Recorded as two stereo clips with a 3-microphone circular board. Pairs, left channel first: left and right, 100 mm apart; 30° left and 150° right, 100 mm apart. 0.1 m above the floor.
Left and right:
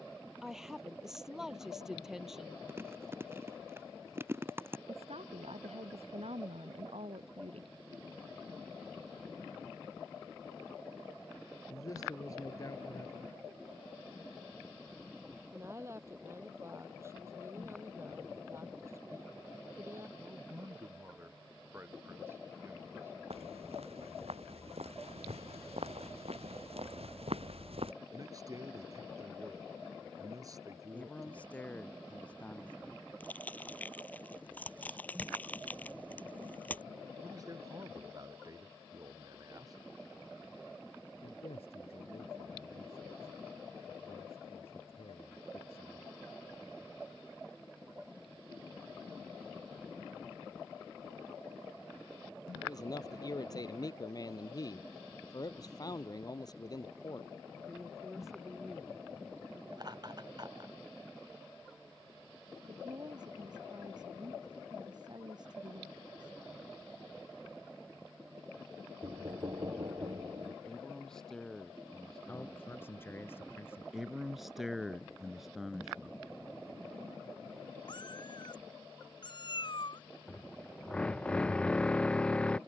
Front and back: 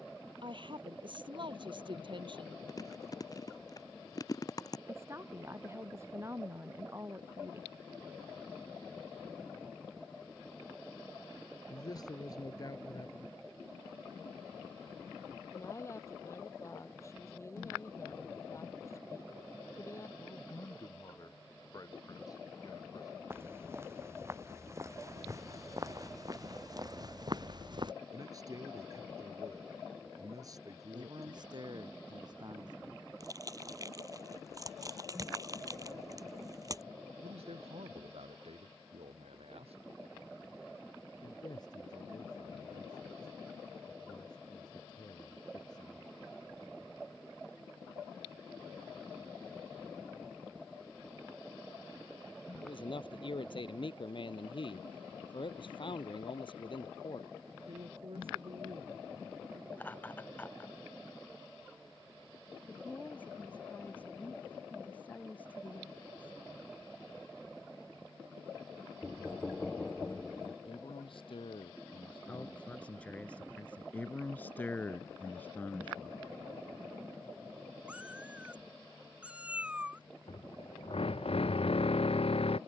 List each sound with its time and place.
0.4 s a woman speaking: 175° right
2.7 s chewing: 25° right
4.9 s a woman speaking: 85° right
11.7 s a man speaking: 55° left
15.5 s a woman speaking: 30° right
20.2 s a man speaking: 25° right
23.3 s footsteps: 85° right; by 27.9 s 110° right
28.1 s a man speaking: 120° right
30.9 s a man speaking: 165° left
33.2 s crushing: 160° left
37.2 s a man speaking: 145° right
41.2 s a man speaking: 75° left
52.6 s a man speaking: 45° left
57.7 s a woman speaking: straight behind
59.7 s laughter: 45° right
62.7 s a woman speaking: 45° right
69.0 s knocking: 50° right
70.7 s a man speaking: 5° left
72.3 s a man speaking: 80° left
73.9 s a man speaking: 5° right
77.9 s a cat meowing: 130° left
80.3 s a drill: 10° left